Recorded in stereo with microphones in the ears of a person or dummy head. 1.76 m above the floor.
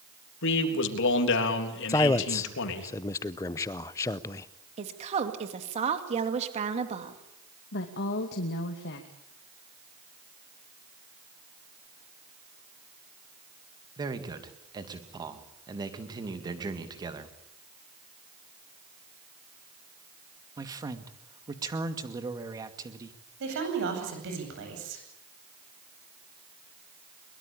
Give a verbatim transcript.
Reeve was blown down in Silence, eighteen twenty, said Mister Grimshaw sharply. His coat is a soft yellowish brown above, but all to no effect. Very good, answered Paul, and they continued their journey together. My friend returned to literary activity. They found the office a busy place.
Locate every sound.
0.4 s a man speaking: 70° left (ahead or behind), 3.5 m
1.9 s a man speaking: 20° left (ahead or behind), 0.8 m
4.8 s a woman speaking: 35° right (ahead or behind), 2.5 m
7.7 s a woman speaking: 60° left (ahead or behind), 2.5 m
14.0 s a man speaking: 20° right (ahead or behind), 2.5 m
20.6 s a man speaking: 20° right (ahead or behind), 2 m
23.4 s a woman speaking: 70° right (ahead or behind), 8.5 m